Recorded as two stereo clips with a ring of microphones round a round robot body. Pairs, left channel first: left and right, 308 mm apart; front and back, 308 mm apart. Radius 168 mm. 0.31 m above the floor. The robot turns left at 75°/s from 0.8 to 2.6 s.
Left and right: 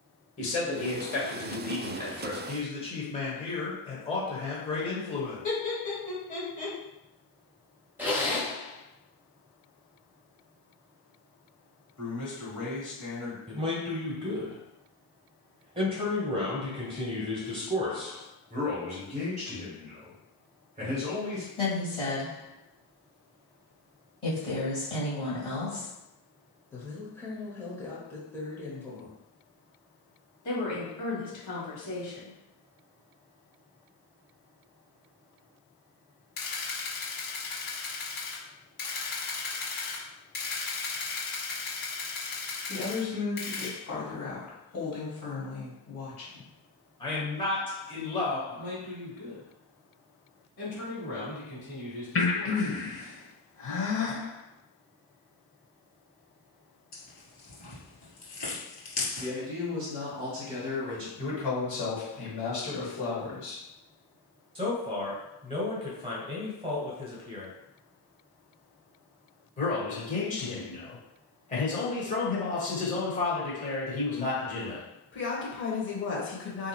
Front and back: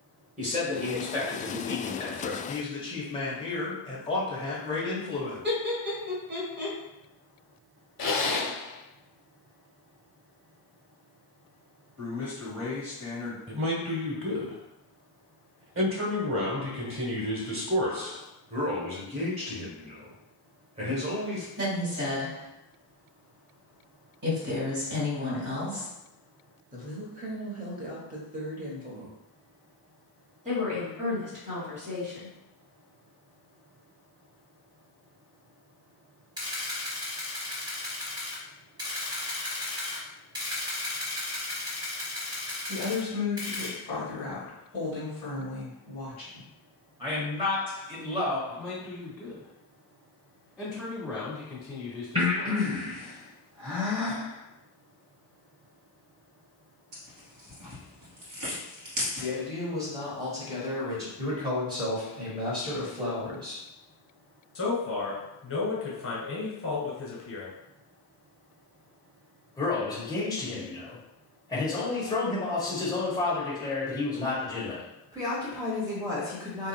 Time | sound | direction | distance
0.4 | a man speaking | 135° left | 1.3 m
2.5 | a man speaking | 55° left | 1.2 m
5.4 | laughter | 140° left | 1.1 m
8.0 | a zipper | 10° right | 1.2 m
12.0 | a man speaking | 100° left | 1.6 m
13.5 | a man speaking | 160° right | 1.2 m
18.5 | a man speaking | 130° right | 1.7 m
21.6 | a woman speaking | 150° left | 1.8 m
26.7 | a woman speaking | 165° left | 0.9 m
30.4 | a woman speaking | 115° left | 1.6 m
36.4 | a camera shutter | 105° left | 1.5 m
42.7 | a woman speaking | 70° left | 1.9 m
47.0 | a man speaking | 135° left | 1.0 m
48.5 | a man speaking | 85° left | 1.8 m
52.1 | breathing | 115° left | 1.0 m
56.9 | tearing paper | 135° left | 1.6 m
59.2 | a man speaking | 125° right | 1.2 m
61.2 | a man speaking | 105° left | 1.7 m
64.5 | a man speaking | 25° right | 1.8 m
69.6 | a man speaking | 65° left | 1.3 m
75.1 | a woman speaking | 110° left | 1.0 m